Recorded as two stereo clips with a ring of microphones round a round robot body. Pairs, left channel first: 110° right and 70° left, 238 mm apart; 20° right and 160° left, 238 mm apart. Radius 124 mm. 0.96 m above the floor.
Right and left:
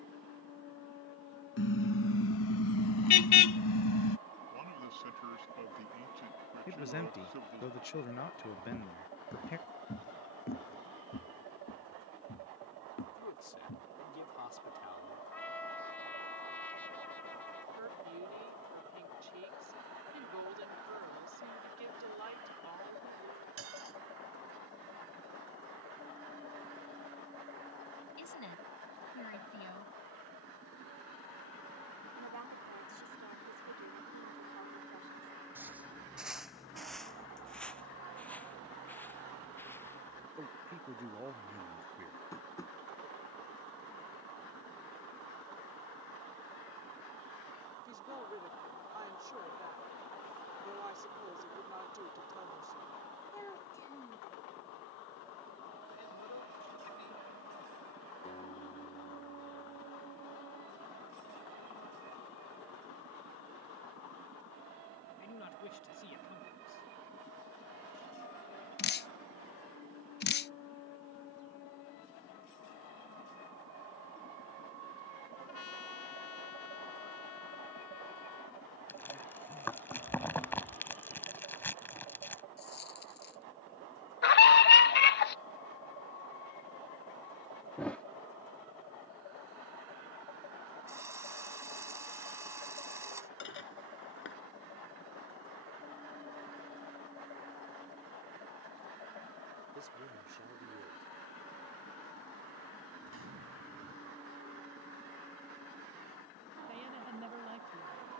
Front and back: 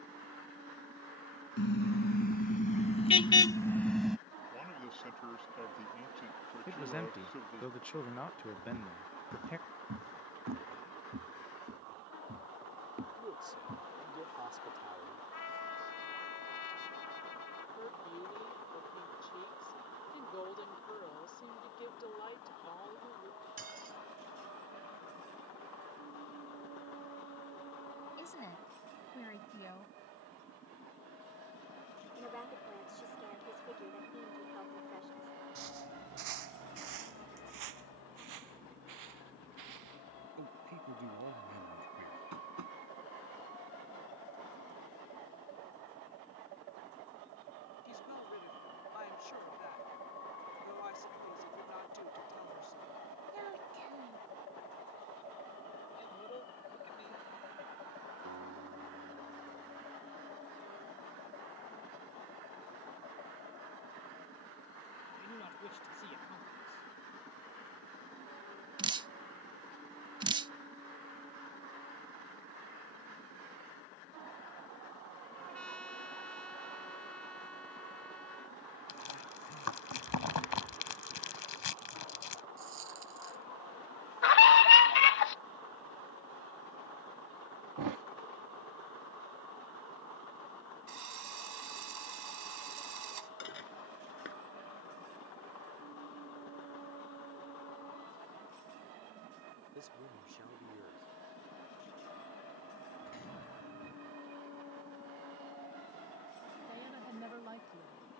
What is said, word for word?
It was empty, though the children ought to have been there. The parents would see and give hospitality. Her beauty, her pink cheeks, and golden curls seemed to give delight to all who looked at her. Isn't it? Queried Theo. In the rapid glance she scanned his figure and beamed with healthy freshness. Oh, people do all manner of queer things. Tis well rid of her, I am sure of that. Though I suppose it would not do to tell her so. And little I do not wish to see offenders. This woman shall be yours. Diana had never liked Theo.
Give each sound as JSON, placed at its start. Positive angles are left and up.
{"t": 1.6, "sound": "a car horn", "azimuth_deg": -70}
{"t": 4.5, "sound": "a man speaking", "azimuth_deg": 65}
{"t": 6.7, "sound": "a man speaking", "azimuth_deg": -105}
{"t": 8.6, "sound": "footsteps", "azimuth_deg": 160}
{"t": 13.2, "sound": "a man speaking", "azimuth_deg": -130}
{"t": 15.3, "sound": "a trumpet", "azimuth_deg": -30}
{"t": 17.8, "sound": "a woman speaking", "azimuth_deg": 50}
{"t": 23.6, "sound": "dishes clattering", "azimuth_deg": 100}
{"t": 28.2, "sound": "a woman speaking", "azimuth_deg": -100}
{"t": 32.1, "sound": "a woman speaking", "azimuth_deg": 65}
{"t": 35.5, "sound": "footsteps", "azimuth_deg": 150}
{"t": 40.4, "sound": "a man speaking", "azimuth_deg": 150}
{"t": 42.3, "sound": "tapping", "azimuth_deg": 170}
{"t": 47.9, "sound": "a woman speaking", "azimuth_deg": -10}
{"t": 53.3, "sound": "a child speaking", "azimuth_deg": 170}
{"t": 55.9, "sound": "a man speaking", "azimuth_deg": -90}
{"t": 58.2, "sound": "a guitar", "azimuth_deg": -175}
{"t": 65.2, "sound": "a man speaking", "azimuth_deg": -85}
{"t": 68.8, "sound": "dripping", "azimuth_deg": -135}
{"t": 75.3, "sound": "a trumpet", "azimuth_deg": -110}
{"t": 78.9, "sound": "chewing", "azimuth_deg": -30}
{"t": 82.6, "sound": "a dropped coin", "azimuth_deg": -160}
{"t": 84.2, "sound": "a scream", "azimuth_deg": -65}
{"t": 87.8, "sound": "a thud", "azimuth_deg": 160}
{"t": 90.9, "sound": "a drill", "azimuth_deg": 145}
{"t": 93.4, "sound": "dishes clattering", "azimuth_deg": -70}
{"t": 99.8, "sound": "a man speaking", "azimuth_deg": 120}
{"t": 103.0, "sound": "a gunshot", "azimuth_deg": 30}
{"t": 106.7, "sound": "a woman speaking", "azimuth_deg": 100}